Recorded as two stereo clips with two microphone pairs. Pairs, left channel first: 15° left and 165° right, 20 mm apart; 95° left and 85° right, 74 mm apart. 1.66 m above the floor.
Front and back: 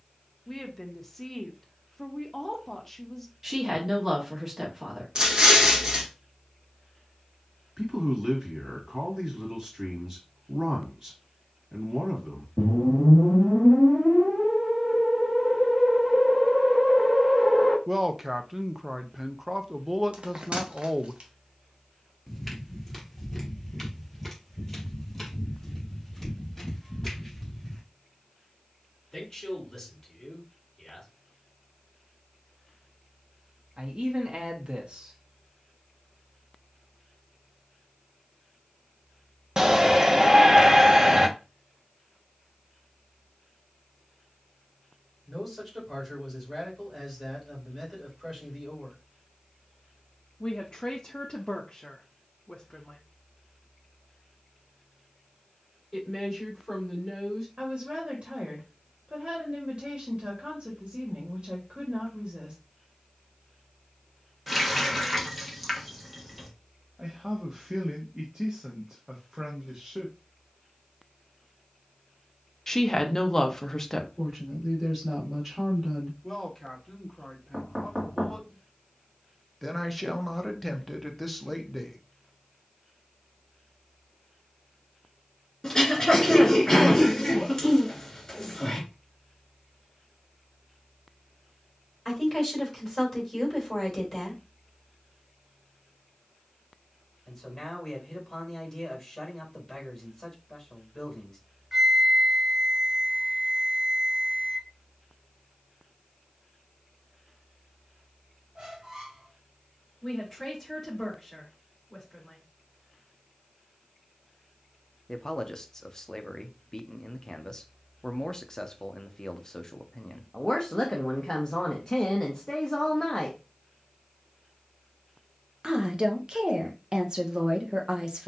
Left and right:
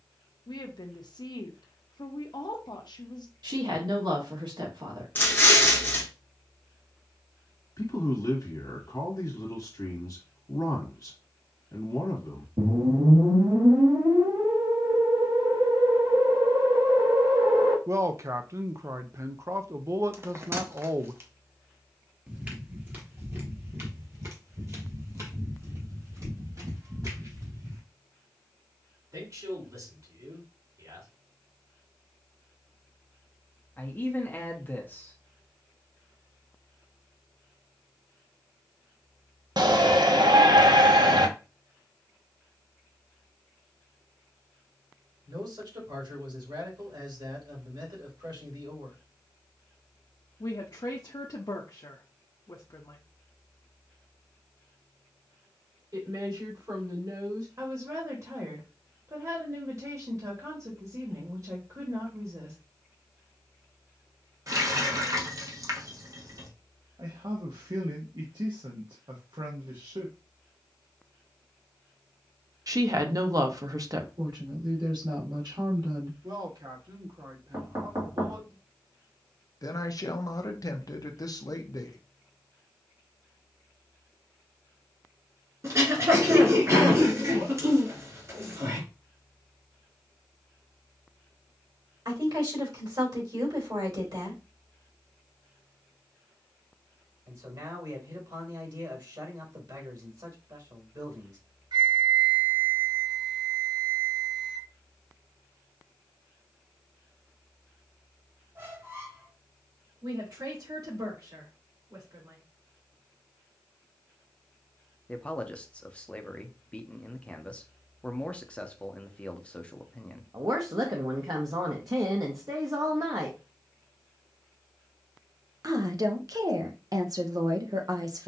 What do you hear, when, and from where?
0.5 s a woman speaking: 95° left, 0.8 m
3.4 s a woman speaking: 85° right, 1.4 m
5.2 s an explosion: 155° left, 1.3 m
7.8 s a man speaking: 135° left, 1.7 m
12.6 s a whoosh: 80° right, 1.6 m
17.9 s a man speaking: 85° right, 0.5 m
20.1 s a bell: 140° right, 0.8 m
22.3 s footsteps: 70° right, 1.7 m; by 27.8 s 55° right, 4 m
29.1 s a man speaking: 55° right, 3.5 m
33.8 s a man speaking: 160° left, 1.2 m
39.6 s a shout: 105° right, 0.9 m
45.3 s a man speaking: 80° right, 3 m
50.4 s a woman speaking: 70° left, 0.6 m
55.9 s a woman speaking: 65° right, 2.5 m
57.6 s a woman speaking: 120° right, 1.5 m
64.5 s a running tap: 75° right, 1.1 m
67.0 s a man speaking: 95° right, 0.8 m
72.7 s a woman speaking: 50° right, 0.7 m
74.2 s a woman speaking: 80° right, 2 m
76.2 s a man speaking: 60° right, 1.4 m
77.5 s knocking: 75° right, 1.9 m
79.6 s a man speaking: 100° left, 0.7 m
85.6 s throat clearing: 45° right, 2.5 m
92.0 s a woman speaking: 65° right, 3 m
97.3 s a man speaking: 60° right, 2.5 m
101.7 s a flute: 80° right, 0.9 m
108.5 s a squeak: 125° right, 1.9 m
110.0 s a woman speaking: 70° right, 3 m
115.1 s a man speaking: 35° left, 0.6 m
120.3 s a woman speaking: 55° right, 0.7 m
125.6 s a woman speaking: 115° right, 0.8 m